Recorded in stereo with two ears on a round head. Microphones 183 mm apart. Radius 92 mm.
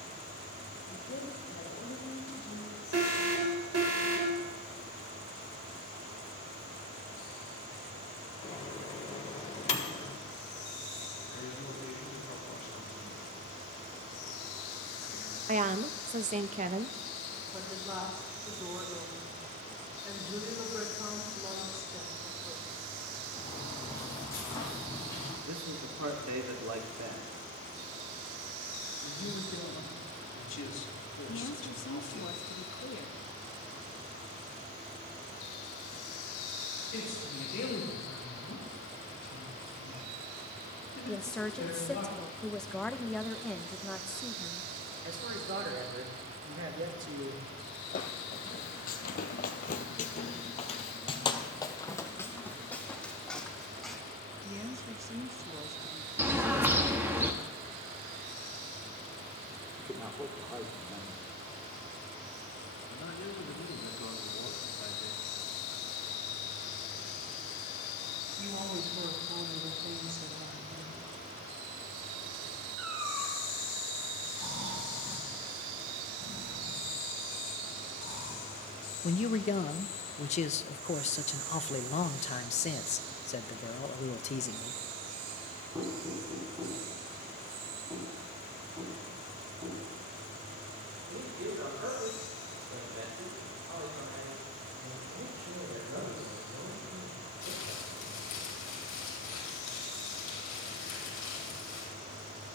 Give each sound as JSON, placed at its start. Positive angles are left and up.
{"t": 0.9, "sound": "a woman speaking", "side_deg": 60, "distance_m": 3.5}
{"t": 2.9, "sound": "an alarm", "side_deg": -80, "distance_m": 3.5}
{"t": 8.4, "sound": "a microwave", "side_deg": 35, "distance_m": 1.5}
{"t": 11.3, "sound": "a man speaking", "side_deg": 45, "distance_m": 5.5}
{"t": 15.5, "sound": "a woman speaking", "side_deg": -35, "distance_m": 0.6}
{"t": 17.5, "sound": "a woman speaking", "side_deg": -15, "distance_m": 3.0}
{"t": 23.4, "sound": "footsteps", "side_deg": 15, "distance_m": 7.0}
{"t": 25.4, "sound": "a man speaking", "side_deg": -80, "distance_m": 2.0}
{"t": 29.0, "sound": "a man speaking", "side_deg": 70, "distance_m": 2.5}
{"t": 31.3, "sound": "a woman speaking", "side_deg": 70, "distance_m": 1.1}
{"t": 36.9, "sound": "a woman speaking", "side_deg": 65, "distance_m": 5.0}
{"t": 41.1, "sound": "a woman speaking", "side_deg": 5, "distance_m": 0.8}
{"t": 45.0, "sound": "a man speaking", "side_deg": -65, "distance_m": 3.0}
{"t": 47.9, "sound": "footsteps", "side_deg": 45, "distance_m": 1.7}
{"t": 54.4, "sound": "a woman speaking", "side_deg": -15, "distance_m": 1.0}
{"t": 56.2, "sound": "a bird", "side_deg": -10, "distance_m": 1.2}
{"t": 59.8, "sound": "a man speaking", "side_deg": -10, "distance_m": 2.0}
{"t": 62.9, "sound": "a man speaking", "side_deg": 85, "distance_m": 1.9}
{"t": 68.4, "sound": "a woman speaking", "side_deg": -45, "distance_m": 2.0}
{"t": 72.8, "sound": "a cat meowing", "side_deg": 0, "distance_m": 6.5}
{"t": 74.3, "sound": "snoring", "side_deg": -65, "distance_m": 4.0}
{"t": 79.0, "sound": "a man speaking", "side_deg": 35, "distance_m": 0.5}
{"t": 85.8, "sound": "knocking", "side_deg": -15, "distance_m": 6.5}
{"t": 91.1, "sound": "a man speaking", "side_deg": -70, "distance_m": 4.0}
{"t": 97.4, "sound": "crumpling", "side_deg": 80, "distance_m": 6.0}